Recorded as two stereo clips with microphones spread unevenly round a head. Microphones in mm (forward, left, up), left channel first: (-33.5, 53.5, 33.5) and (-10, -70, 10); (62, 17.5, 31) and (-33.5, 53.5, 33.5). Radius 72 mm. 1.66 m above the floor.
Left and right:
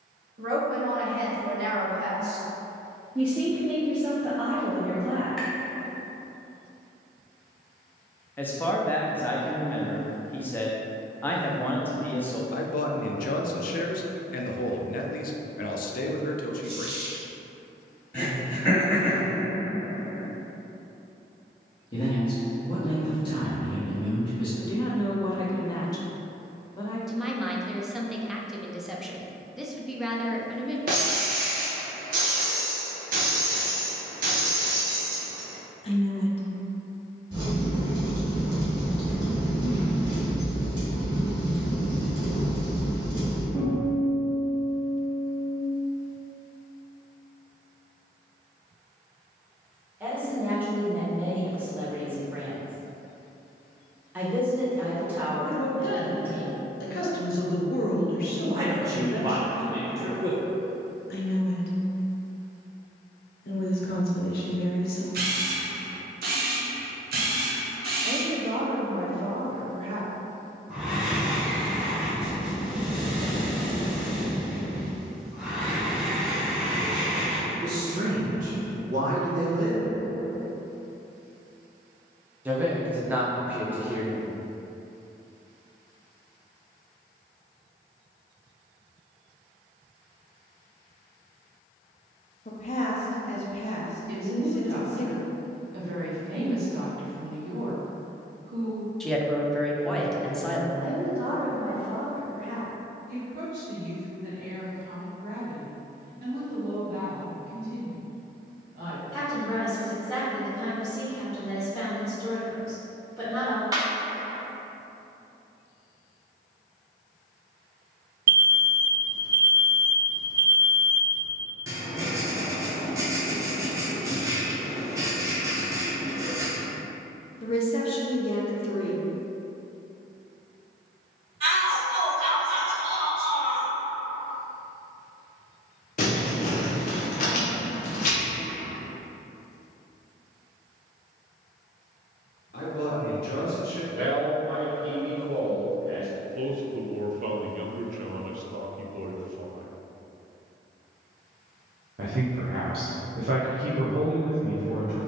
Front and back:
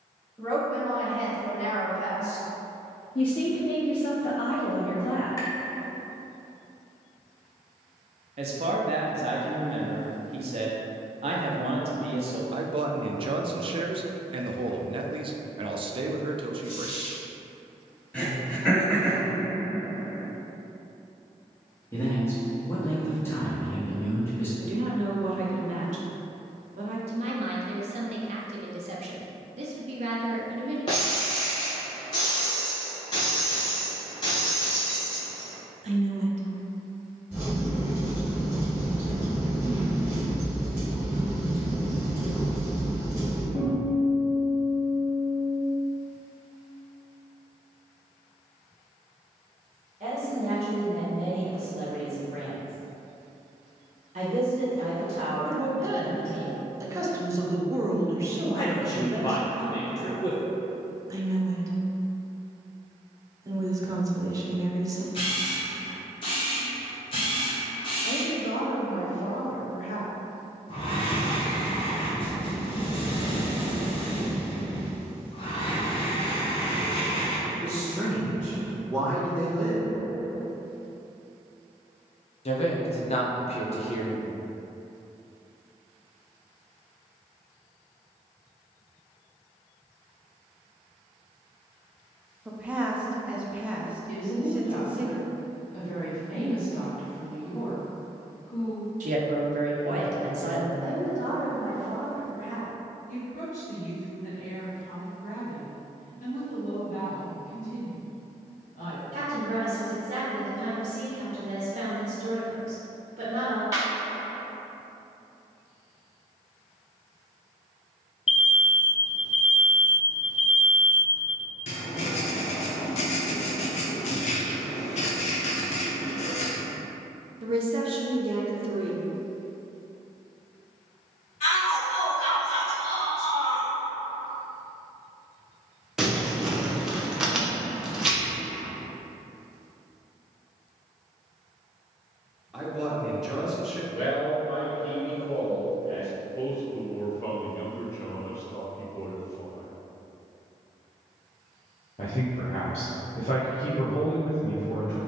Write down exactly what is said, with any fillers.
Rogue went on ahead through a narrow pass. You seem to make yourself the idol of your class. As far back as I can remember, he said, I have wanted to be a soldier. I bought Nin Johnson shares and the whole of Netley's, and I'll stay with her till she breaks. Evans, what length of time have you been known to possess? Do not know what I put in that, but I... To my mind, there is something active in deception. This would be rather an original... I knew it. Edison naturally met many of the celebrities and friends. I visited the Eiffel Tower. What about patent trouble? The customs of the world are so... Why don't you buy the damn trip with her? I know it. And with his consolation, married his husband. Only a daughter of my father, perhaps. It was strange. Why did they live? Javert did not appear to hear him. Her past has passed. It is a new doctor, a very famous doctor from New York, who... She had grown very quiet and silent. Only the daughter of my father, perhaps. He approached the youth with an air of comic gravity, and with a low bow, continued. I... Captain Bryce was exactly the kind of sea captain that is found in storybooks, but not all... The reception began at three. Ow! Oh, ow, ow, ow, ow. I bought Nin Johnson share. Well, I P recall asked both the war fund and younger Jonas thought he bought it a file. I think perhaps if I could keep her wholly with me for a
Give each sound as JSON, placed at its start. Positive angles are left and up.
{"t": 0.4, "sound": "a woman speaking", "azimuth_deg": -100, "distance_m": 1.4}
{"t": 3.1, "sound": "a woman speaking", "azimuth_deg": 10, "distance_m": 0.6}
{"t": 5.4, "sound": "tapping", "azimuth_deg": 25, "distance_m": 0.7}
{"t": 8.4, "sound": "a man speaking", "azimuth_deg": 165, "distance_m": 0.6}
{"t": 12.5, "sound": "a man speaking", "azimuth_deg": 120, "distance_m": 0.5}
{"t": 16.6, "sound": "a dropped coin", "azimuth_deg": -80, "distance_m": 1.0}
{"t": 18.1, "sound": "throat clearing", "azimuth_deg": 55, "distance_m": 1.7}
{"t": 21.9, "sound": "a man speaking", "azimuth_deg": 45, "distance_m": 1.3}
{"t": 24.6, "sound": "a woman speaking", "azimuth_deg": 160, "distance_m": 0.9}
{"t": 27.1, "sound": "a woman speaking", "azimuth_deg": -165, "distance_m": 0.7}
{"t": 30.9, "sound": "breaking glass", "azimuth_deg": -75, "distance_m": 1.0}
{"t": 35.8, "sound": "a woman speaking", "azimuth_deg": 150, "distance_m": 0.8}
{"t": 37.3, "sound": "a crack", "azimuth_deg": -130, "distance_m": 1.8}
{"t": 43.5, "sound": "a guitar", "azimuth_deg": 5, "distance_m": 1.2}
{"t": 50.0, "sound": "a woman speaking", "azimuth_deg": -160, "distance_m": 1.4}
{"t": 55.5, "sound": "a woman speaking", "azimuth_deg": 100, "distance_m": 1.0}
{"t": 58.5, "sound": "a man speaking", "azimuth_deg": -15, "distance_m": 0.6}
{"t": 61.1, "sound": "a woman speaking", "azimuth_deg": 100, "distance_m": 1.0}
{"t": 65.1, "sound": "a camera shutter", "azimuth_deg": -75, "distance_m": 1.0}
{"t": 68.0, "sound": "a woman speaking", "azimuth_deg": -20, "distance_m": 0.7}
{"t": 70.7, "sound": "breathing", "azimuth_deg": 10, "distance_m": 0.9}
{"t": 77.5, "sound": "a man speaking", "azimuth_deg": -100, "distance_m": 1.4}
{"t": 82.5, "sound": "a man speaking", "azimuth_deg": 0, "distance_m": 0.8}
{"t": 92.5, "sound": "a woman speaking", "azimuth_deg": 85, "distance_m": 0.7}
{"t": 94.1, "sound": "a woman speaking", "azimuth_deg": -70, "distance_m": 1.0}
{"t": 99.0, "sound": "a woman speaking", "azimuth_deg": -175, "distance_m": 0.8}
{"t": 100.8, "sound": "a woman speaking", "azimuth_deg": -30, "distance_m": 1.9}
{"t": 103.1, "sound": "a woman speaking", "azimuth_deg": -45, "distance_m": 1.7}
{"t": 109.1, "sound": "a woman speaking", "azimuth_deg": 180, "distance_m": 1.0}
{"t": 113.7, "sound": "a clap", "azimuth_deg": -145, "distance_m": 1.0}
{"t": 118.3, "sound": "an alarm", "azimuth_deg": -70, "distance_m": 0.5}
{"t": 121.7, "sound": "writing", "azimuth_deg": -10, "distance_m": 0.7}
{"t": 127.4, "sound": "a woman speaking", "azimuth_deg": 135, "distance_m": 0.7}
{"t": 131.4, "sound": "a shout", "azimuth_deg": -20, "distance_m": 1.9}
{"t": 136.0, "sound": "crumpling", "azimuth_deg": 75, "distance_m": 0.9}
{"t": 142.5, "sound": "a man speaking", "azimuth_deg": 75, "distance_m": 1.3}
{"t": 143.9, "sound": "a man speaking", "azimuth_deg": -65, "distance_m": 1.5}
{"t": 146.2, "sound": "a man speaking", "azimuth_deg": -90, "distance_m": 0.6}
{"t": 152.0, "sound": "a man speaking", "azimuth_deg": -60, "distance_m": 0.7}